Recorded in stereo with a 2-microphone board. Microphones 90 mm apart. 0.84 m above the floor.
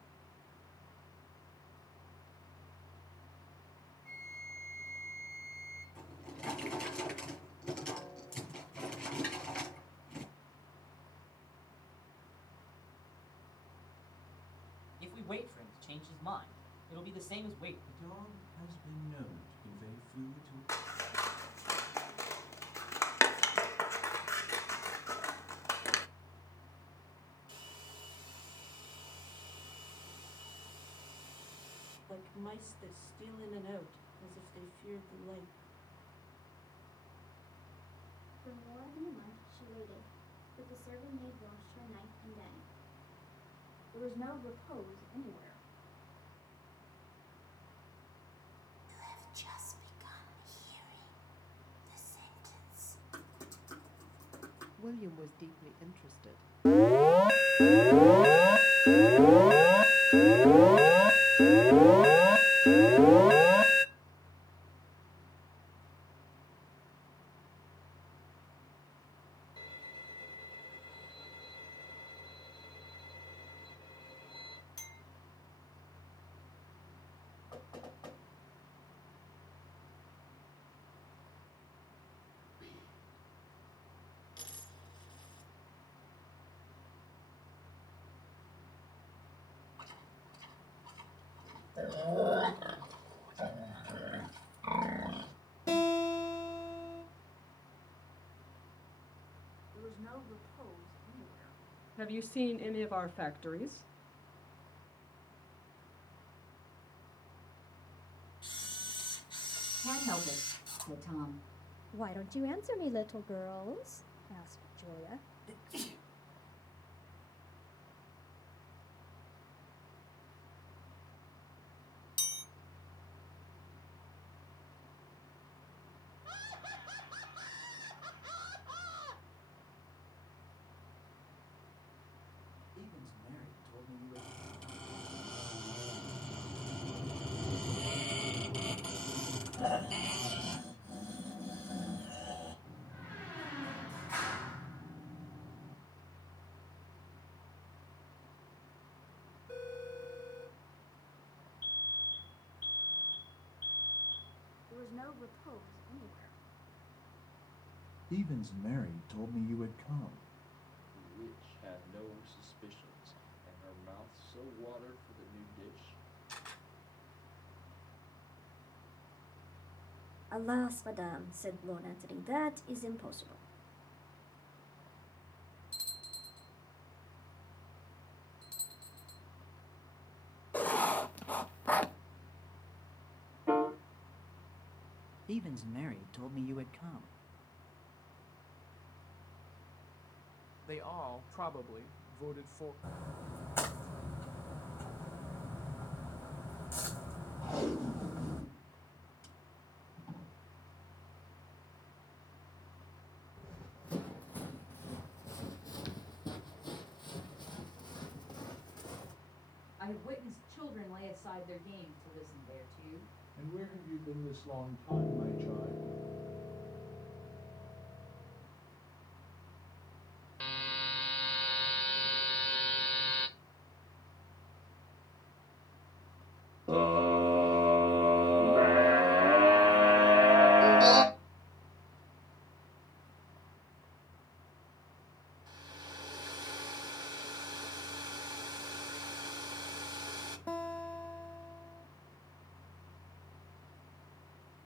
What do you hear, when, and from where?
4.0 s a flute: 10° left (ahead or behind), 7 m
6.0 s a drawer: 10° left (ahead or behind), 6.5 m
9.2 s tapping: 20° left (ahead or behind), 7.5 m
15.0 s a man speaking: 65° left (ahead or behind), 4 m
17.9 s a man speaking: 60° left (ahead or behind), 4 m
20.7 s scissors: 35° left (ahead or behind), 0.6 m
27.5 s a hair dryer: 75° right (ahead or behind), 1.7 m
32.1 s a woman speaking: 20° left (ahead or behind), 6 m
38.4 s a woman speaking: 40° left (ahead or behind), 7 m
43.9 s a woman speaking: 65° left (ahead or behind), 2.5 m
48.9 s whispering: 45° right (ahead or behind), 1.1 m
53.1 s typing on a keyboard: 35° left (ahead or behind), 5 m
54.8 s a woman speaking: 15° right (ahead or behind), 0.6 m
56.6 s an alarm: centre (ahead or behind), 0.7 m
69.6 s a violin: 80° left, 1.8 m
74.8 s a clink: 50° left (ahead or behind), 5 m
77.5 s knocking: 65° left (ahead or behind), 4 m
82.6 s whispering: 55° left (ahead or behind), 5 m
84.4 s a dropped coin: 75° left (ahead or behind), 2.5 m
89.8 s chewing: 55° right (ahead or behind), 1.8 m
95.7 s a guitar: 40° left (ahead or behind), 7 m
99.7 s a woman speaking: 5° right (ahead or behind), 2 m
102.0 s a woman speaking: 20° left (ahead or behind), 1.0 m
108.4 s a camera shutter: 75° left (ahead or behind), 2.5 m
109.8 s a woman speaking: 30° left (ahead or behind), 7 m
111.9 s a woman speaking: 40° left (ahead or behind), 0.6 m
115.5 s a sneeze: centre (ahead or behind), 2.5 m
122.2 s a chime: 65° left (ahead or behind), 1.8 m
126.2 s laughter: 65° right (ahead or behind), 1.8 m
132.8 s a man speaking: 65° left (ahead or behind), 3.5 m
134.2 s a squeak: 10° left (ahead or behind), 7.5 m
139.6 s snoring: 25° left (ahead or behind), 7 m
142.6 s a door slam: 25° left (ahead or behind), 5.5 m
149.5 s a phone ringing: 30° left (ahead or behind), 6 m
151.6 s a fire alarm: 20° left (ahead or behind), 5.5 m
154.7 s a woman speaking: 40° left (ahead or behind), 1.3 m
158.1 s a man speaking: 50° left (ahead or behind), 0.7 m
160.9 s a man speaking: 10° right (ahead or behind), 2 m
166.3 s a camera shutter: 15° left (ahead or behind), 6.5 m
170.3 s a woman speaking: 25° right (ahead or behind), 1.2 m
175.7 s a bell: 10° left (ahead or behind), 4.5 m
180.5 s writing: 20° left (ahead or behind), 0.6 m
183.5 s a piano: 20° right (ahead or behind), 1.1 m
185.3 s a man speaking: 10° right (ahead or behind), 0.6 m
190.7 s a man speaking: 35° left (ahead or behind), 0.7 m
192.8 s a splash: 30° left (ahead or behind), 3.5 m
197.4 s tape being pulled: 35° left (ahead or behind), 7.5 m
203.3 s running footsteps: 10° left (ahead or behind), 2.5 m; by 209.2 s 55° left (ahead or behind), 3 m
209.8 s a woman speaking: 40° left (ahead or behind), 2 m
213.4 s a man speaking: 30° left (ahead or behind), 1.6 m
214.9 s a piano: 60° left (ahead or behind), 0.6 m
220.4 s a buzzer: 20° left (ahead or behind), 1.2 m
226.7 s a scream: 70° right (ahead or behind), 1.6 m
235.5 s a hair dryer: 55° right (ahead or behind), 1.3 m
240.5 s a guitar: 15° left (ahead or behind), 0.6 m